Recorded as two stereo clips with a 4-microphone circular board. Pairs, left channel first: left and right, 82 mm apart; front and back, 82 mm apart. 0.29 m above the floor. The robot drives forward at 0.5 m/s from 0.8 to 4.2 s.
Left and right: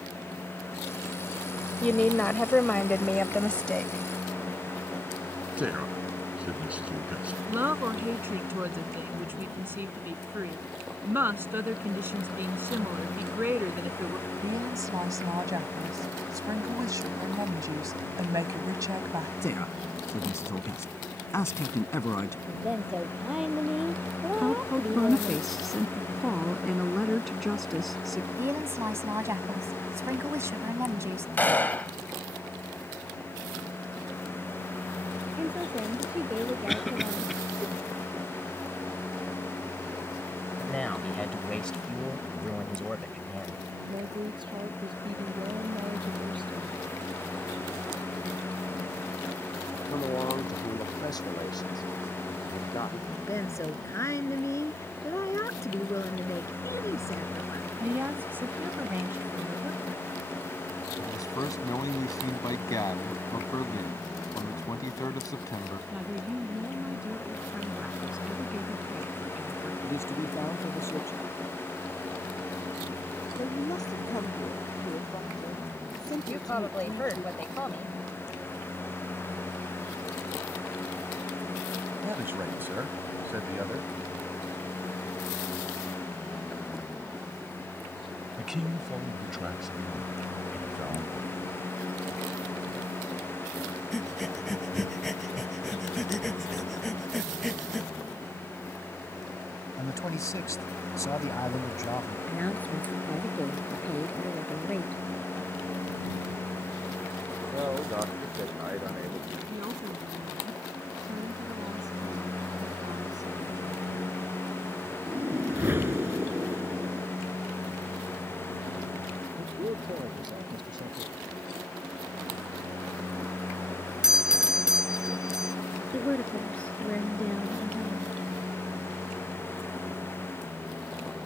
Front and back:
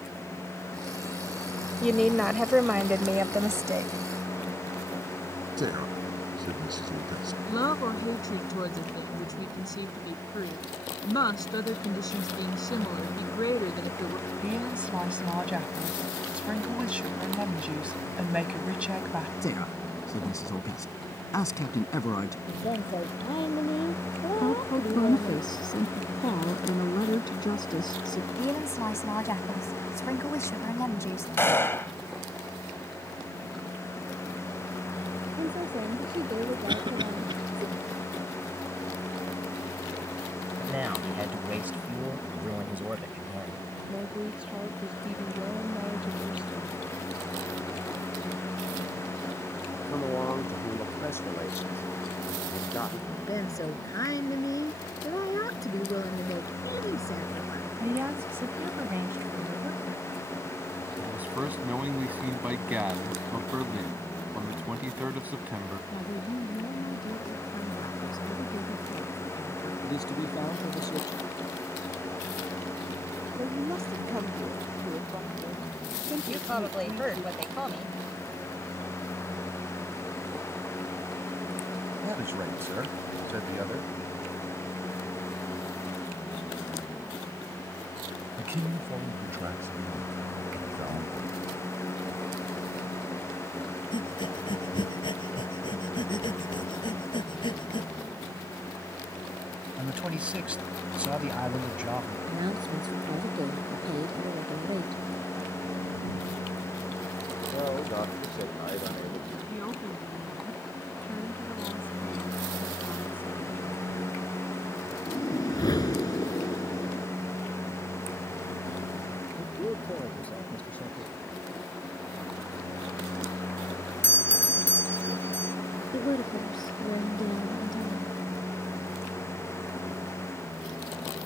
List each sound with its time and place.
1.8 s a woman speaking: 55° left; by 4.0 s 165° left
5.6 s a man speaking: 160° right
7.5 s a woman speaking: 30° right
14.4 s a woman speaking: 110° right
19.4 s a man speaking: 40° left
22.5 s a woman speaking: 15° right
24.4 s a woman speaking: straight ahead
28.4 s a woman speaking: 45° right
31.4 s a gunshot: 40° left
35.4 s a woman speaking: 165° right
36.7 s a cough: straight behind
40.6 s a man speaking: 150° left
43.9 s a woman speaking: 105° right
49.7 s a man speaking: 60° left
53.1 s a woman speaking: 40° left
57.8 s a woman speaking: 140° right
61.0 s a man speaking: 115° left
65.9 s a woman speaking: 15° right
69.8 s a man speaking: 35° left
73.4 s a woman speaking: 125° left
76.3 s a woman speaking: 85° left
82.0 s a man speaking: 140° right
88.4 s a man speaking: 170° right
93.9 s breathing: 5° left
99.8 s a man speaking: 110° left
102.3 s a woman speaking: 160° left
107.5 s a man speaking: 25° right
109.5 s a woman speaking: 65° right
115.1 s a whoosh: 30° right
119.4 s a man speaking: 70° right
124.0 s a doorbell: 15° right
125.9 s a woman speaking: 15° left